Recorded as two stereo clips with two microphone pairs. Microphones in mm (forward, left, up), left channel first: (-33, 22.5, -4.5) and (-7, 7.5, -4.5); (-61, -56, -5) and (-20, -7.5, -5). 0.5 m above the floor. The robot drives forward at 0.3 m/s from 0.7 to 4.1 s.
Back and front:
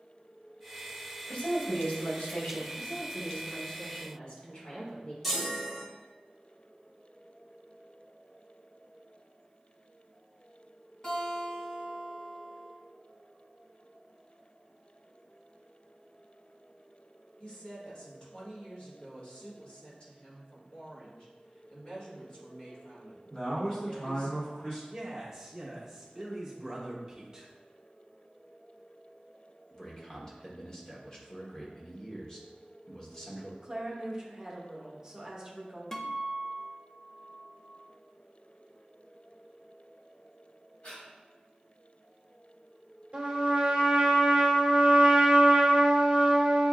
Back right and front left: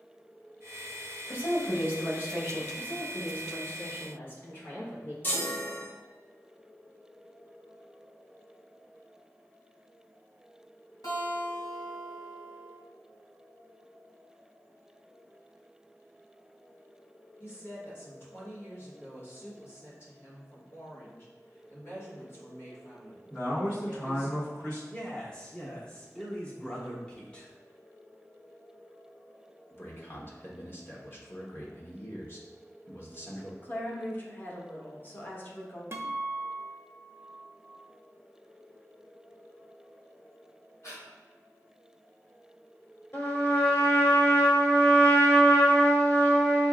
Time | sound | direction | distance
1.3 | a woman speaking | 175° right | 1.6 m
2.8 | a woman speaking | 160° right | 0.9 m
5.2 | a chime | 115° right | 1.1 m
11.0 | a guitar | 140° right | 2.0 m
17.4 | a woman speaking | 160° right | 1.9 m
23.3 | a man speaking | 175° right | 1.6 m
24.9 | a man speaking | 80° right | 0.9 m
29.7 | a man speaking | 150° right | 1.2 m
33.6 | a woman speaking | 90° right | 1.0 m
35.9 | a guitar | 90° left | 0.5 m
40.8 | breathing | 165° right | 1.8 m
43.1 | a trumpet | 75° right | 1.1 m